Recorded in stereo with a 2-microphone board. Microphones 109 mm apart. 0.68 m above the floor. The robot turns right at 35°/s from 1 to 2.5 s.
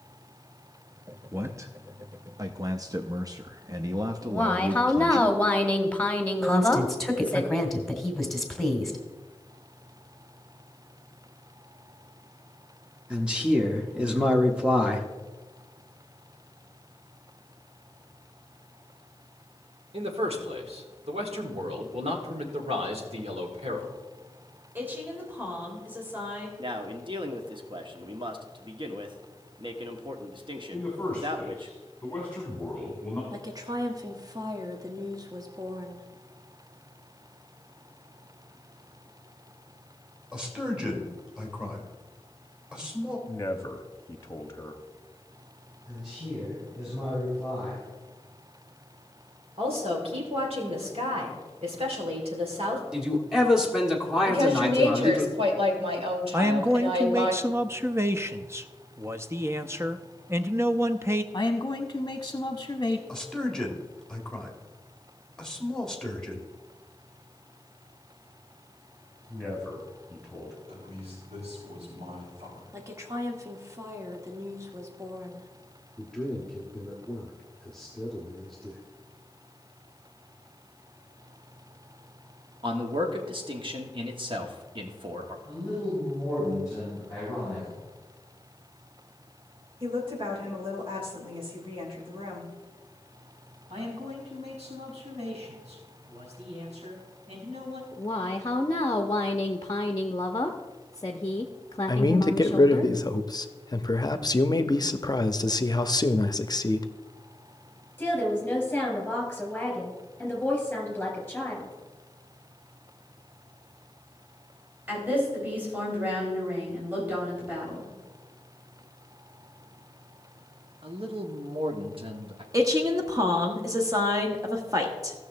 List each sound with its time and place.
1.3 s a man speaking: 135° right, 0.5 m; by 5.2 s 95° right, 0.5 m
4.2 s a woman speaking: 15° left (ahead or behind), 1.2 m
6.4 s a woman speaking: 5° left (ahead or behind), 1.8 m
13.1 s a man speaking: 10° right (ahead or behind), 0.9 m
19.9 s a man speaking: 65° right (ahead or behind), 1.7 m
24.8 s a woman speaking: 15° right (ahead or behind), 2.5 m
26.6 s a man speaking: 45° right (ahead or behind), 1.2 m
30.7 s a man speaking: 15° left (ahead or behind), 2.5 m
33.3 s a woman speaking: 35° right (ahead or behind), 1.2 m
40.3 s a man speaking: 5° right (ahead or behind), 3.5 m
43.3 s a man speaking: 25° left (ahead or behind), 1.0 m
45.9 s a man speaking: centre (ahead or behind), 5 m
49.6 s a woman speaking: 65° right (ahead or behind), 3 m
52.9 s a man speaking: 5° right (ahead or behind), 1.6 m
54.2 s a woman speaking: 55° right (ahead or behind), 2.5 m
56.3 s a man speaking: 25° right (ahead or behind), 0.5 m
61.3 s a man speaking: 40° left (ahead or behind), 0.9 m
63.1 s a man speaking: 5° left (ahead or behind), 1.9 m
69.3 s a man speaking: 5° right (ahead or behind), 4.5 m
70.7 s a man speaking: 75° right (ahead or behind), 4.5 m
72.7 s a woman speaking: 30° right (ahead or behind), 1.5 m
76.0 s a man speaking: 5° left (ahead or behind), 1.3 m
82.6 s a man speaking: 50° right (ahead or behind), 1.4 m
85.5 s a man speaking: 5° right (ahead or behind), 5.5 m
89.8 s a woman speaking: 55° right (ahead or behind), 3 m
93.7 s a man speaking: 75° right (ahead or behind), 4.5 m
97.9 s a woman speaking: 30° left (ahead or behind), 0.7 m
101.9 s a man speaking: 40° left (ahead or behind), 0.6 m
108.0 s a woman speaking: 15° left (ahead or behind), 4 m
114.9 s a woman speaking: 15° right (ahead or behind), 3.5 m
120.8 s a man speaking: 55° right (ahead or behind), 1.2 m
122.5 s a woman speaking: 30° right (ahead or behind), 1.4 m